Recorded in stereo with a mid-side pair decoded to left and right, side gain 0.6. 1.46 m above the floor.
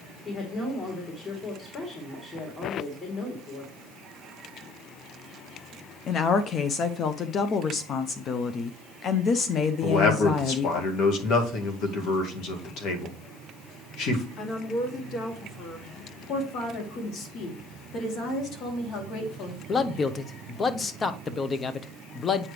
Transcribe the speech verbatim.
He had no longer the cheerful expression that she had always been known for. In our case, I felt a double responsibility, and this made the anxiety. Labyrinth Spider knows nothing of the diversions of the table. She f- An unworthy doubt of her. Poor father couldn't speak, but his eyes told me how grateful. Blood built it. Blood stopped the building of it. Blood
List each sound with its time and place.
0.2 s a woman speaking: 30° left, 3 m
6.1 s a woman speaking: 50° left, 0.6 m
9.8 s a man speaking: 60° left, 2.0 m
14.4 s a woman speaking: 50° left, 2 m
16.3 s a woman speaking: 60° left, 3 m
19.7 s a man speaking: 35° left, 0.9 m